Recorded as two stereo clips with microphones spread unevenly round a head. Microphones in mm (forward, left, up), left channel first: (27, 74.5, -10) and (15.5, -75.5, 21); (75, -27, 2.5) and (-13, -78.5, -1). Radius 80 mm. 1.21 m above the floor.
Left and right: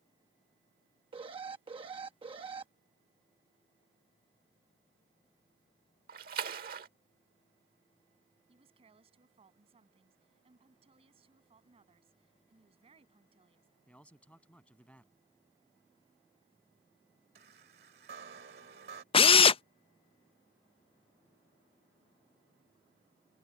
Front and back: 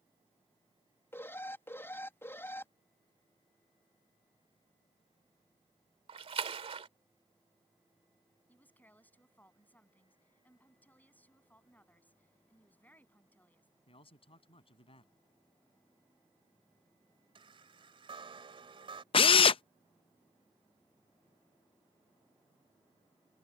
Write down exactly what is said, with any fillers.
He was careless to a fault in some things, and punctilious to a fault in others, and he was very punctilious. They also talked much of the battle.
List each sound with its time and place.
1.1 s an alarm: 35° right
6.1 s a splash: 125° right
8.5 s a woman speaking: 45° right
13.9 s a man speaking: straight ahead
17.4 s a chime: 115° right
19.1 s a drill: 30° left